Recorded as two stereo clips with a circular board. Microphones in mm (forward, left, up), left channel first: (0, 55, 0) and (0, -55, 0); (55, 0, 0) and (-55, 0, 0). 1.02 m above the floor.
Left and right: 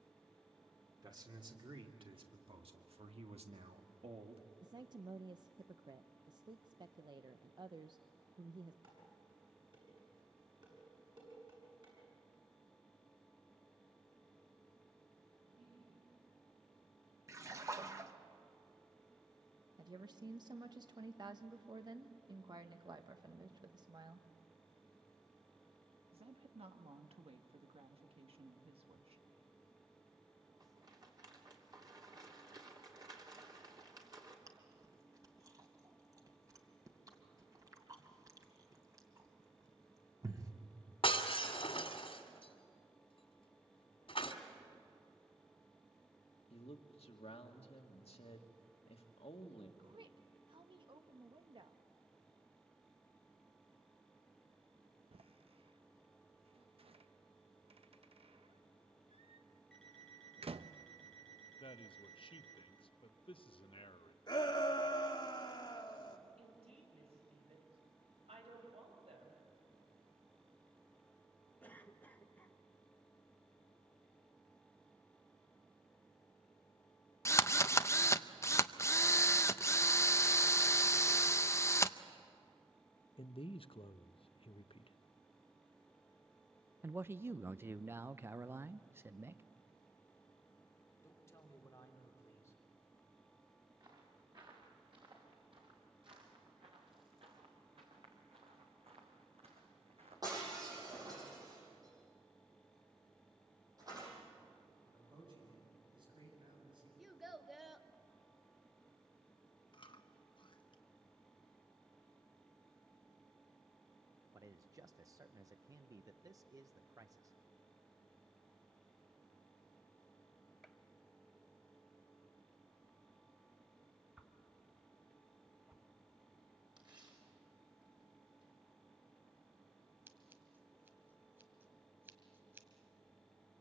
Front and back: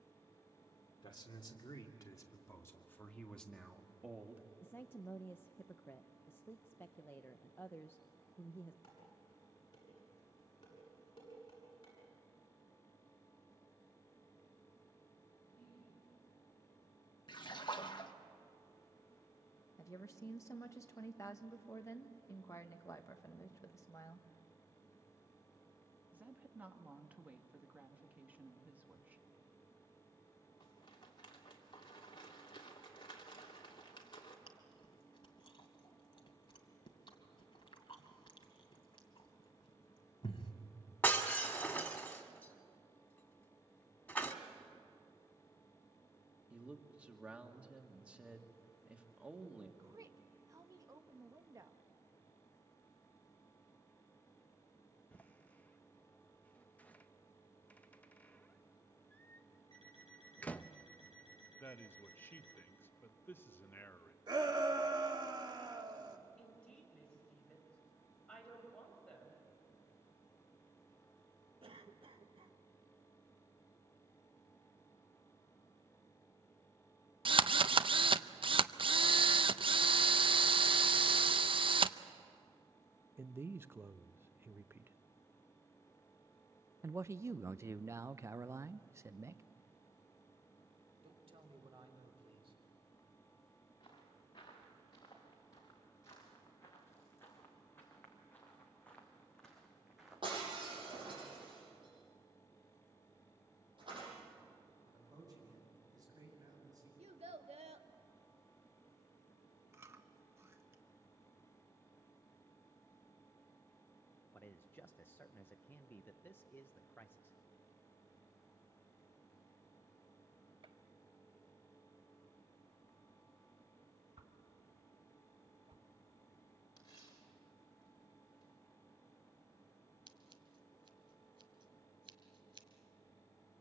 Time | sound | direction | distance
1.0 | a man speaking | 40° right | 2.5 m
4.6 | a woman speaking | 65° right | 0.6 m
8.8 | dishes clattering | 50° right | 7.5 m
15.4 | a woman speaking | 75° right | 6.5 m
17.3 | a splash | 35° right | 1.1 m
19.8 | a woman speaking | 55° right | 1.3 m
26.1 | a woman speaking | 105° right | 1.4 m
30.6 | a rattle | 40° right | 3 m
34.5 | chewing | 35° right | 2 m
41.0 | breaking glass | 75° left | 1.9 m
46.5 | a man speaking | 100° left | 1.8 m
49.8 | a woman speaking | 125° right | 1.2 m
55.1 | a door slam | 75° right | 0.7 m
59.7 | an alarm clock | 175° left | 6 m
61.6 | a man speaking | 70° left | 0.7 m
64.3 | a shout | 135° left | 2.5 m
66.4 | a woman speaking | 80° right | 6 m
71.6 | a cough | 160° left | 1.6 m
77.2 | a drill | 150° left | 0.6 m
83.2 | a man speaking | 115° left | 0.6 m
86.8 | a man speaking | 140° right | 0.5 m
91.0 | a woman speaking | 150° left | 3 m
93.8 | footsteps | 45° right | 7 m
100.2 | breaking glass | 140° right | 9.5 m
104.8 | a man speaking | 125° right | 7.5 m
107.0 | a child speaking | straight behind | 1.4 m
109.7 | chewing | 120° left | 1.1 m
114.3 | a man speaking | 60° right | 0.5 m
120.6 | a gunshot | 175° left | 0.7 m
124.2 | a whoosh | 165° right | 1.3 m
126.8 | tearing paper | 50° right | 5.5 m
130.1 | scissors | 155° right | 1.4 m